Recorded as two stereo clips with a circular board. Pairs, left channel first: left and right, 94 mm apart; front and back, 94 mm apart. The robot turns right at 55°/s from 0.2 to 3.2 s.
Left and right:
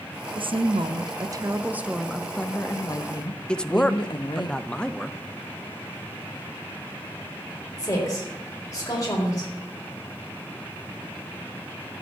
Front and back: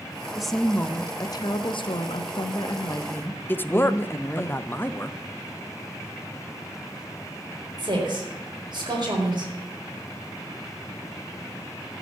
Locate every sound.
0.3 s a woman speaking: 95° right, 0.9 m; by 4.5 s 60° left, 0.9 m
3.5 s a man speaking: 25° left, 0.6 m
7.8 s a woman speaking: 140° left, 4.5 m